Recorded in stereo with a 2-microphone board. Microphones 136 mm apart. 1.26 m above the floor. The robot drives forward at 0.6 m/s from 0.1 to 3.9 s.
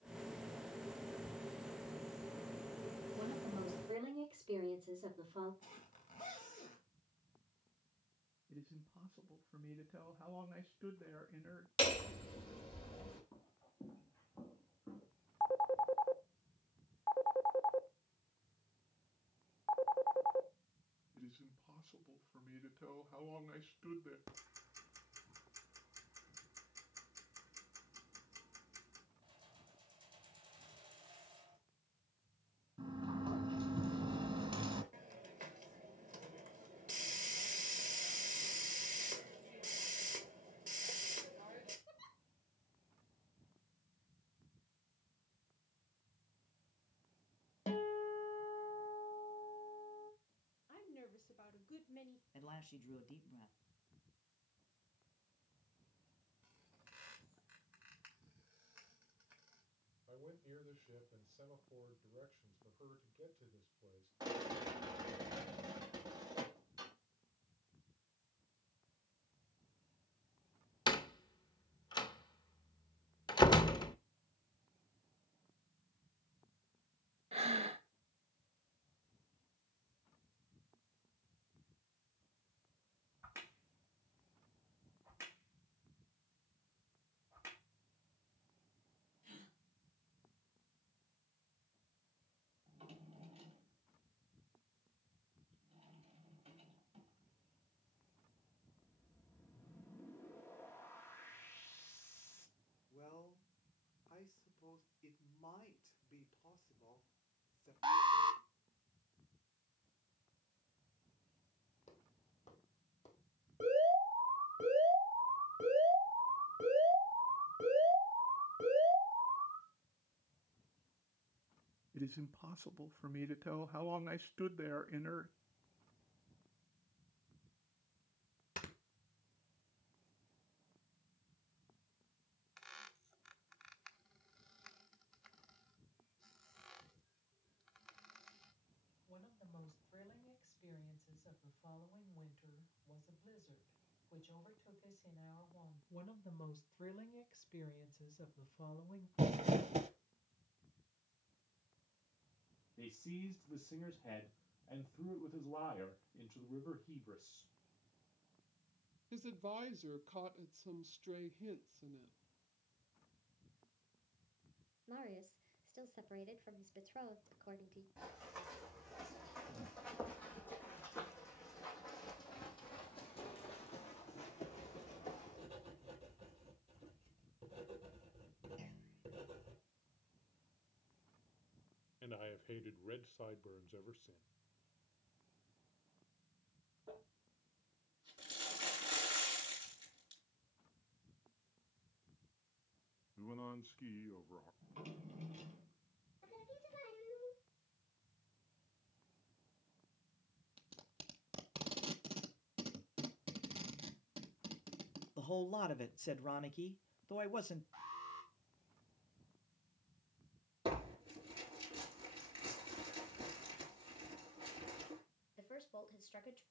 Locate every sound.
3.1 s a woman speaking: 40° right (ahead or behind), 4.5 m
5.6 s a zipper: 70° left (ahead or behind), 2 m
8.5 s a man speaking: 10° right (ahead or behind), 1.3 m
11.8 s hammering: 40° left (ahead or behind), 2.5 m
13.3 s footsteps: 30° left (ahead or behind), 1.6 m; by 15.1 s 15° left (ahead or behind), 2.5 m
15.4 s a phone ringing: 25° left (ahead or behind), 0.6 m
21.1 s a man speaking: 10° right (ahead or behind), 2.5 m
24.3 s ticking: 20° right (ahead or behind), 1.1 m
29.2 s keys jangling: 35° right (ahead or behind), 5 m
32.8 s a sliding door: 35° right (ahead or behind), 1.3 m
34.9 s a hiss: 75° right (ahead or behind), 1.4 m
41.9 s a giggle: 35° left (ahead or behind), 1.7 m
47.7 s a guitar: 60° left (ahead or behind), 1.6 m
50.7 s a woman speaking: 80° left, 2 m
52.3 s a man speaking: 65° left (ahead or behind), 1.5 m
56.4 s a squeak: 15° right (ahead or behind), 3 m
60.1 s a man speaking: 50° right (ahead or behind), 4.5 m
64.2 s a rattle: 30° right (ahead or behind), 2.5 m
70.9 s a door slam: 35° left (ahead or behind), 0.6 m
77.3 s breathing: 50° right (ahead or behind), 0.7 m
83.2 s a crack: 20° right (ahead or behind), 2.5 m
89.2 s a gasp: 75° right (ahead or behind), 3.5 m
92.7 s a drawer: 50° right (ahead or behind), 2.5 m
98.8 s a whoosh: 15° left (ahead or behind), 1.4 m
102.9 s a man speaking: 70° left (ahead or behind), 3 m
107.8 s an alarm: 35° right (ahead or behind), 1.2 m
111.9 s footsteps: 60° left (ahead or behind), 2.5 m
113.6 s an alarm: 60° right (ahead or behind), 4.5 m
121.9 s a man speaking: 20° right (ahead or behind), 0.6 m
128.6 s snoring: 80° left, 1.4 m
132.6 s a squeak: 5° left (ahead or behind), 0.9 m
139.1 s a woman speaking: 55° left (ahead or behind), 4.5 m
145.9 s a woman speaking: 70° left (ahead or behind), 1.4 m
149.2 s crumpling: 55° right (ahead or behind), 0.7 m
152.8 s a man speaking: 30° left (ahead or behind), 2 m
159.1 s a woman speaking: 55° right (ahead or behind), 0.8 m
164.9 s a woman speaking: 75° right (ahead or behind), 0.9 m
168.0 s running footsteps: 10° right (ahead or behind), 4 m; by 175.4 s 65° left (ahead or behind), 3.5 m
174.4 s writing: 50° right (ahead or behind), 4.5 m
178.6 s a clunk: 70° right (ahead or behind), 3.5 m
182.0 s a man speaking: 55° left (ahead or behind), 0.7 m
186.9 s crumpling: 35° right (ahead or behind), 4.5 m
193.2 s a man speaking: 15° left (ahead or behind), 0.6 m
194.6 s a drawer: 60° right (ahead or behind), 2.5 m
196.2 s singing: 50° left (ahead or behind), 1.7 m
200.6 s tape being pulled: 45° right (ahead or behind), 0.8 m
205.2 s a man speaking: 70° left (ahead or behind), 0.7 m
207.7 s an alarm: 25° right (ahead or behind), 4.5 m
210.7 s tearing paper: 40° right (ahead or behind), 5 m
215.4 s a woman speaking: 85° left, 2 m